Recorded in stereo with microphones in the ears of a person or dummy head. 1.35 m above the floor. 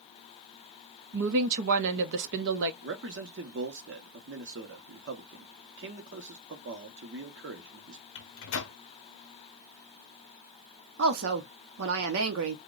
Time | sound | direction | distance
1.1 | a woman speaking | 65° right (ahead or behind) | 0.7 m
2.8 | a man speaking | 60° right (ahead or behind) | 0.7 m
8.2 | a microwave | 60° left (ahead or behind) | 0.6 m
11.0 | a woman speaking | 70° right (ahead or behind) | 0.6 m